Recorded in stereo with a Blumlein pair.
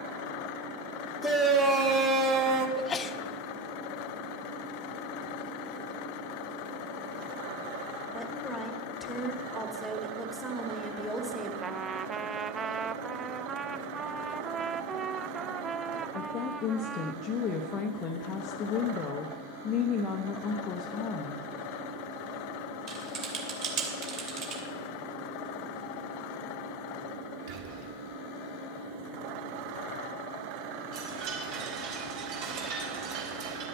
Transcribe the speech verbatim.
Button right, turn, also, it looks solemnly at the old Savior. At that instant, Julia Franklin passed the window, leaning on her uncle's arm.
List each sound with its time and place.
1.2 s a shout: 10° right, 1.7 m; by 2.7 s 40° right, 1.2 m
2.8 s a sneeze: 20° left, 0.8 m
8.1 s a woman speaking: straight ahead, 2 m
11.6 s a trumpet: 20° right, 0.5 m
16.1 s a woman speaking: 30° left, 0.9 m
22.9 s typing on a keyboard: 35° right, 2.5 m
27.5 s whispering: 45° right, 3 m
30.9 s a chime: 45° right, 4 m